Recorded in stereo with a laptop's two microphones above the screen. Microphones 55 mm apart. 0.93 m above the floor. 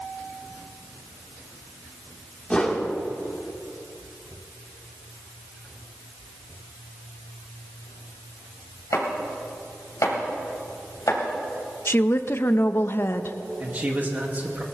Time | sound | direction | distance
2.5 | a whoosh | 20° left (ahead or behind) | 3 m
8.9 | chopping | 90° left | 3.5 m
11.9 | a woman speaking | 50° left (ahead or behind) | 0.7 m
13.6 | a man speaking | 30° right (ahead or behind) | 1.6 m